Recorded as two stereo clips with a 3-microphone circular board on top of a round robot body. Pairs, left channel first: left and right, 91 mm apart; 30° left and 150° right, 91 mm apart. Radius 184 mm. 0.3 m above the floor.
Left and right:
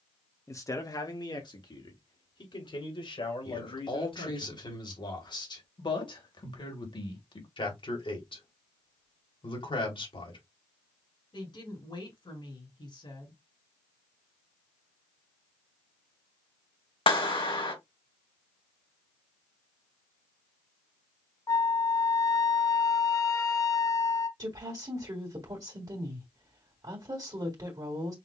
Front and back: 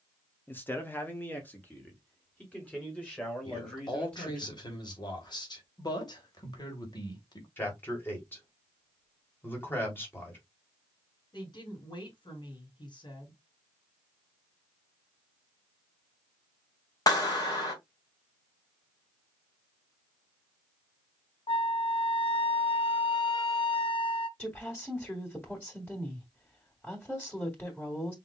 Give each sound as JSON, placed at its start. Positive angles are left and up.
{"t": 0.5, "sound": "a man speaking", "azimuth_deg": 80, "distance_m": 1.4}
{"t": 3.5, "sound": "a man speaking", "azimuth_deg": 60, "distance_m": 2.5}
{"t": 5.8, "sound": "a man speaking", "azimuth_deg": 65, "distance_m": 2.5}
{"t": 7.6, "sound": "a man speaking", "azimuth_deg": 95, "distance_m": 2.5}
{"t": 11.3, "sound": "a woman speaking", "azimuth_deg": 60, "distance_m": 4.0}
{"t": 17.1, "sound": "a clap", "azimuth_deg": 75, "distance_m": 2.5}
{"t": 21.5, "sound": "a flute", "azimuth_deg": 40, "distance_m": 0.7}
{"t": 24.4, "sound": "a woman speaking", "azimuth_deg": -45, "distance_m": 2.0}